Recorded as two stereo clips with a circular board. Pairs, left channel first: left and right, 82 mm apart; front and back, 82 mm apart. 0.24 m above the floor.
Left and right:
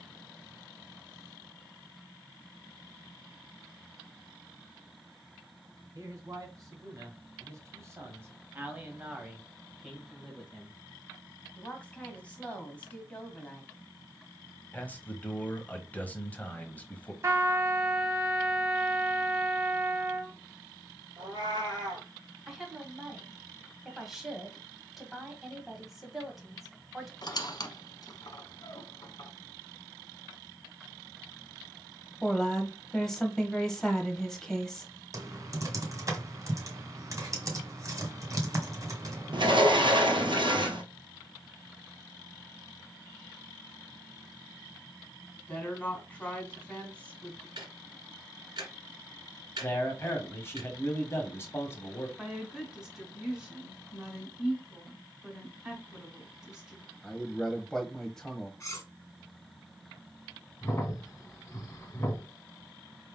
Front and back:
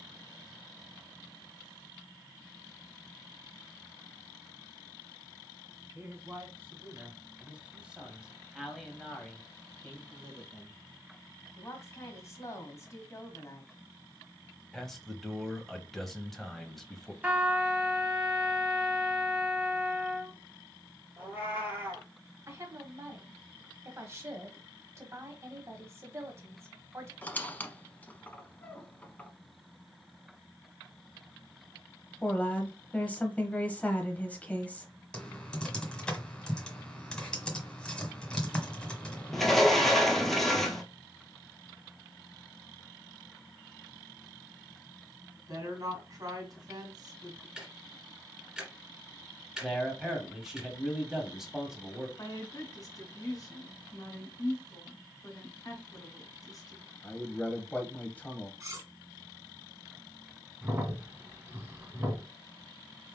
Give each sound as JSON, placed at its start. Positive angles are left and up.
{"t": 6.0, "sound": "a man speaking", "azimuth_deg": -120, "distance_m": 2.5}
{"t": 11.6, "sound": "a woman speaking", "azimuth_deg": 25, "distance_m": 1.6}
{"t": 14.7, "sound": "a man speaking", "azimuth_deg": 80, "distance_m": 1.0}
{"t": 17.2, "sound": "a trumpet", "azimuth_deg": -120, "distance_m": 1.5}
{"t": 21.2, "sound": "a cat meowing", "azimuth_deg": -115, "distance_m": 1.5}
{"t": 22.5, "sound": "a woman speaking", "azimuth_deg": -175, "distance_m": 1.1}
{"t": 27.2, "sound": "a squeak", "azimuth_deg": 65, "distance_m": 0.7}
{"t": 32.2, "sound": "a woman speaking", "azimuth_deg": 20, "distance_m": 1.0}
{"t": 35.1, "sound": "typing on a keyboard", "azimuth_deg": -75, "distance_m": 1.5}
{"t": 39.3, "sound": "a sliding door", "azimuth_deg": -90, "distance_m": 1.0}
{"t": 45.5, "sound": "a woman speaking", "azimuth_deg": 160, "distance_m": 2.5}
{"t": 47.6, "sound": "ticking", "azimuth_deg": -100, "distance_m": 1.5}
{"t": 49.6, "sound": "a man speaking", "azimuth_deg": 100, "distance_m": 1.5}
{"t": 52.2, "sound": "a woman speaking", "azimuth_deg": -15, "distance_m": 2.0}
{"t": 57.0, "sound": "a man speaking", "azimuth_deg": 15, "distance_m": 0.9}
{"t": 58.6, "sound": "cutlery clinking", "azimuth_deg": 135, "distance_m": 1.4}
{"t": 60.6, "sound": "a crack", "azimuth_deg": 130, "distance_m": 1.4}